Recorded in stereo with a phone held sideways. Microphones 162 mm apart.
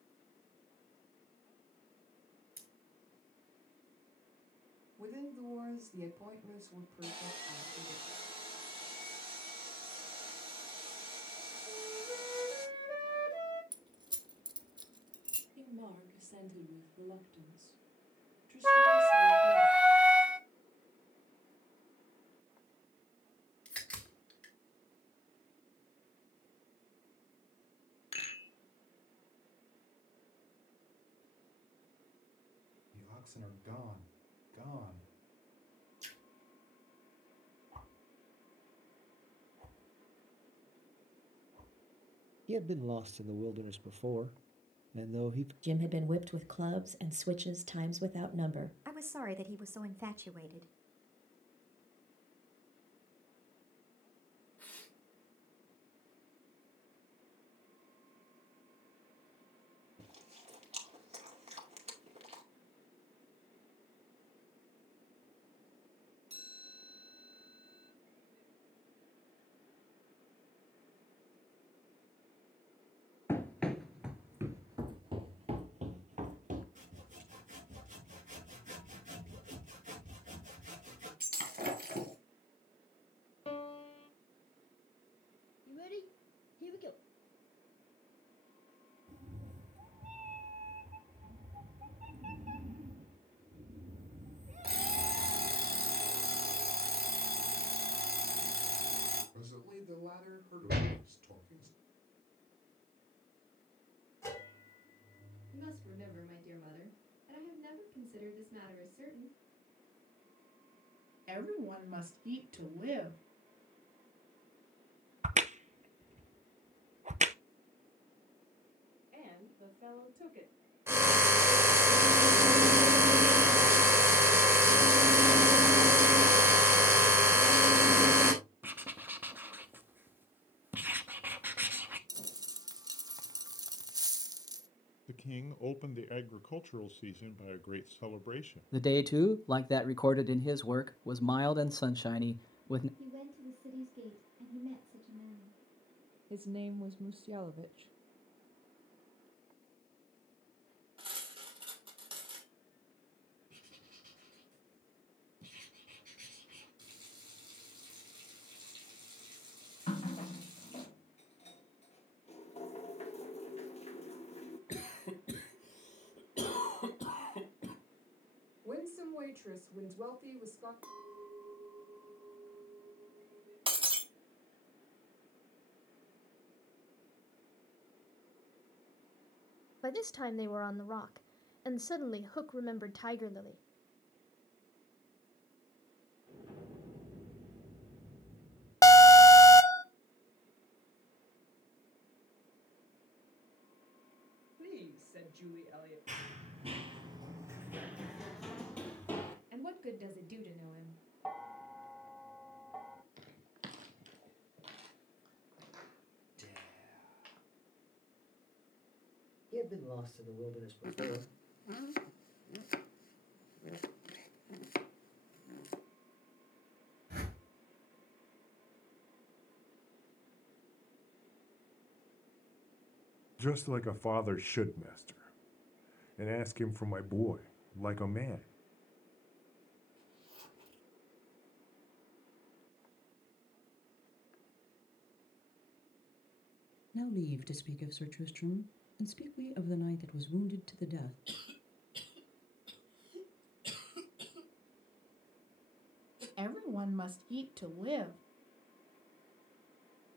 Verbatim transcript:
Within doors, the appointments were perfect after the Mark assented with reluctance. Tristram said the oxen are gone, gone. He had been lost in the wilderness before. And though he... Jim had been whipped with clubs and switches times without number. I was sorry that he was so infatuated. Here we go. Presently, the latter heard a voice talking. You must remember, my dear mother, that I have never considered this matter as certain. Everyone must eat to live. The fellow took it. The king opened the agricultural season by a great celebration. The day, too, like that recorded in his work, was mild and sunshiny. With he went to the city's gate, and he met such a man. His name was Musyalovich. Winsome waitress wins wealthy with Scott. By this time they were on the rock, and suddenly Hook remembered Tiger Lily. Please, said Julie Elliott. And what good does it do to know him? He had been lost in the wilderness before. Just like a father should, master, and ask him for my boy, like a man. Now leave to speak of Sir Tristram, and speak we of the knight that was wounded to the death. Everyone must eat to live.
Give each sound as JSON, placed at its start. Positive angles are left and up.
{"t": 2.6, "sound": "scissors", "side_deg": -70, "distance_m": 2.5}
{"t": 5.0, "sound": "a woman speaking", "side_deg": -15, "distance_m": 3.0}
{"t": 7.0, "sound": "sawing", "side_deg": -35, "distance_m": 5.0}
{"t": 11.7, "sound": "a flute", "side_deg": -25, "distance_m": 4.0}
{"t": 13.7, "sound": "keys jangling", "side_deg": -30, "distance_m": 0.8}
{"t": 15.6, "sound": "a woman speaking", "side_deg": -55, "distance_m": 3.0}
{"t": 18.6, "sound": "a flute", "side_deg": -5, "distance_m": 0.7}
{"t": 23.6, "sound": "a crack", "side_deg": 5, "distance_m": 4.5}
{"t": 28.1, "sound": "a rattle", "side_deg": 40, "distance_m": 1.0}
{"t": 32.9, "sound": "a man speaking", "side_deg": -65, "distance_m": 3.5}
{"t": 36.0, "sound": "a splash", "side_deg": -50, "distance_m": 3.5}
{"t": 37.7, "sound": "a whoosh", "side_deg": -45, "distance_m": 2.0}
{"t": 42.5, "sound": "a man speaking", "side_deg": -45, "distance_m": 0.5}
{"t": 45.6, "sound": "a woman speaking", "side_deg": -45, "distance_m": 1.1}
{"t": 48.9, "sound": "a woman speaking", "side_deg": -15, "distance_m": 1.3}
{"t": 54.6, "sound": "tearing paper", "side_deg": 10, "distance_m": 3.5}
{"t": 60.0, "sound": "chewing", "side_deg": -40, "distance_m": 2.5}
{"t": 66.3, "sound": "a chime", "side_deg": -40, "distance_m": 7.5}
{"t": 73.3, "sound": "running footsteps", "side_deg": 15, "distance_m": 1.2}
{"t": 76.8, "sound": "sawing", "side_deg": -50, "distance_m": 6.0}
{"t": 81.2, "sound": "breaking glass", "side_deg": -65, "distance_m": 2.5}
{"t": 83.5, "sound": "a piano", "side_deg": 40, "distance_m": 1.2}
{"t": 85.7, "sound": "a child speaking", "side_deg": 60, "distance_m": 0.8}
{"t": 89.1, "sound": "a cat meowing", "side_deg": -45, "distance_m": 0.8}
{"t": 94.6, "sound": "an alarm clock", "side_deg": -70, "distance_m": 1.8}
{"t": 99.3, "sound": "a man speaking", "side_deg": -70, "distance_m": 3.5}
{"t": 100.7, "sound": "a door slam", "side_deg": -80, "distance_m": 3.5}
{"t": 104.2, "sound": "a bell", "side_deg": 20, "distance_m": 3.0}
{"t": 105.5, "sound": "a woman speaking", "side_deg": -65, "distance_m": 4.5}
{"t": 111.3, "sound": "a woman speaking", "side_deg": -65, "distance_m": 3.0}
{"t": 115.2, "sound": "a crack", "side_deg": -45, "distance_m": 0.6}
{"t": 119.1, "sound": "a woman speaking", "side_deg": -55, "distance_m": 6.0}
{"t": 120.9, "sound": "a drill", "side_deg": -15, "distance_m": 3.5}
{"t": 128.6, "sound": "writing", "side_deg": -10, "distance_m": 0.8}
{"t": 132.1, "sound": "a dropped coin", "side_deg": -25, "distance_m": 0.6}
{"t": 135.1, "sound": "a man speaking", "side_deg": 45, "distance_m": 0.5}
{"t": 138.7, "sound": "a man speaking", "side_deg": 25, "distance_m": 0.6}
{"t": 143.0, "sound": "a woman speaking", "side_deg": -40, "distance_m": 2.0}
{"t": 146.3, "sound": "a woman speaking", "side_deg": -35, "distance_m": 0.6}
{"t": 151.0, "sound": "cutlery clinking", "side_deg": -30, "distance_m": 2.0}
{"t": 153.5, "sound": "writing", "side_deg": -60, "distance_m": 4.0}
{"t": 156.8, "sound": "a running tap", "side_deg": -25, "distance_m": 4.5}
{"t": 159.9, "sound": "a running tap", "side_deg": 40, "distance_m": 1.1}
{"t": 164.7, "sound": "a cough", "side_deg": 50, "distance_m": 2.5}
{"t": 168.6, "sound": "a woman speaking", "side_deg": -15, "distance_m": 4.5}
{"t": 170.8, "sound": "a clink", "side_deg": -10, "distance_m": 1.3}
{"t": 173.7, "sound": "breaking glass", "side_deg": -30, "distance_m": 1.0}
{"t": 179.8, "sound": "a woman speaking", "side_deg": 25, "distance_m": 0.7}
{"t": 186.3, "sound": "an explosion", "side_deg": -25, "distance_m": 4.0}
{"t": 188.8, "sound": "an alarm", "side_deg": 20, "distance_m": 0.5}
{"t": 194.6, "sound": "a woman speaking", "side_deg": -85, "distance_m": 2.5}
{"t": 196.1, "sound": "running footsteps", "side_deg": -50, "distance_m": 2.0}
{"t": 199.5, "sound": "a woman speaking", "side_deg": -60, "distance_m": 2.0}
{"t": 201.2, "sound": "a bell", "side_deg": 0, "distance_m": 0.7}
{"t": 203.2, "sound": "footsteps", "side_deg": -55, "distance_m": 2.0}
{"t": 206.4, "sound": "whispering", "side_deg": -65, "distance_m": 3.0}
{"t": 209.5, "sound": "a man speaking", "side_deg": 5, "distance_m": 5.0}
{"t": 210.8, "sound": "chopping", "side_deg": 65, "distance_m": 0.6}
{"t": 217.1, "sound": "a whoosh", "side_deg": -85, "distance_m": 4.5}
{"t": 223.4, "sound": "a man speaking", "side_deg": 15, "distance_m": 0.7}
{"t": 230.0, "sound": "a zipper", "side_deg": -30, "distance_m": 7.0}
{"t": 236.9, "sound": "a woman speaking", "side_deg": 75, "distance_m": 1.0}
{"t": 241.3, "sound": "a cough", "side_deg": -30, "distance_m": 5.0}
{"t": 246.4, "sound": "a woman speaking", "side_deg": -30, "distance_m": 1.5}